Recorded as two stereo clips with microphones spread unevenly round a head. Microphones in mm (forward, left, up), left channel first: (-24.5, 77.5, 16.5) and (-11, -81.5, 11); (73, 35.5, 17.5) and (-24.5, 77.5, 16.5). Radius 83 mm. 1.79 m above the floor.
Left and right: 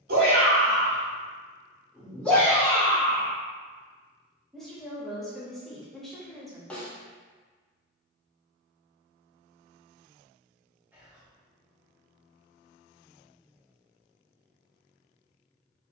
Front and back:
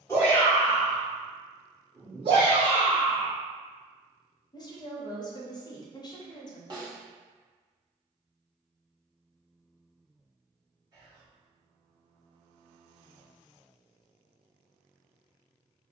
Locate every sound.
0.1 s a shout: 95° right, 1.3 m; by 3.3 s 140° left, 1.1 m
4.5 s a woman speaking: 10° left, 0.5 m
6.7 s a snare drum: 170° left, 0.5 m
10.9 s whispering: 160° right, 0.8 m